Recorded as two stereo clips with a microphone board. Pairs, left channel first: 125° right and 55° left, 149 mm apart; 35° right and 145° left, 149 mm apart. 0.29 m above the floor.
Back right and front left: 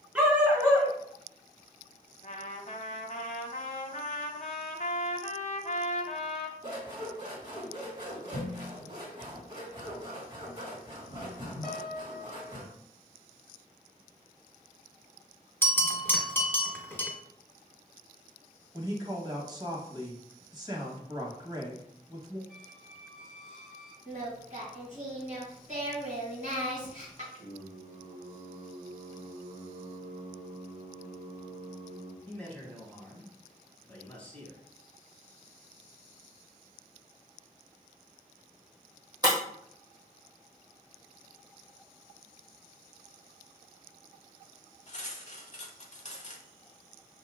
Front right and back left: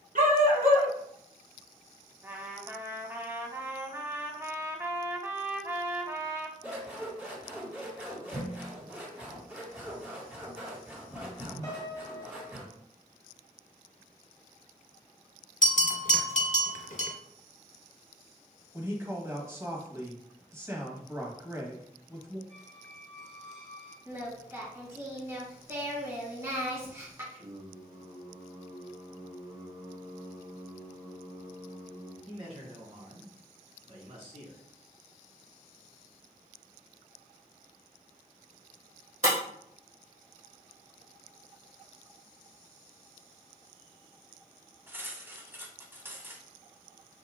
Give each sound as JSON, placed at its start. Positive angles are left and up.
{"t": 0.1, "sound": "a dog barking", "azimuth_deg": 140, "distance_m": 1.2}
{"t": 2.2, "sound": "a trumpet", "azimuth_deg": -145, "distance_m": 0.6}
{"t": 6.6, "sound": "scissors", "azimuth_deg": 80, "distance_m": 1.8}
{"t": 11.6, "sound": "a piano", "azimuth_deg": 10, "distance_m": 1.6}
{"t": 15.6, "sound": "a bell", "azimuth_deg": -50, "distance_m": 0.7}
{"t": 18.7, "sound": "a man speaking", "azimuth_deg": 90, "distance_m": 1.0}
{"t": 22.5, "sound": "a squeak", "azimuth_deg": 105, "distance_m": 1.5}
{"t": 24.1, "sound": "singing", "azimuth_deg": 80, "distance_m": 1.4}
{"t": 27.3, "sound": "singing", "azimuth_deg": 100, "distance_m": 1.7}
{"t": 32.3, "sound": "a man speaking", "azimuth_deg": 155, "distance_m": 1.5}
{"t": 39.2, "sound": "breaking glass", "azimuth_deg": 115, "distance_m": 2.0}
{"t": 44.9, "sound": "cutlery clinking", "azimuth_deg": -145, "distance_m": 0.7}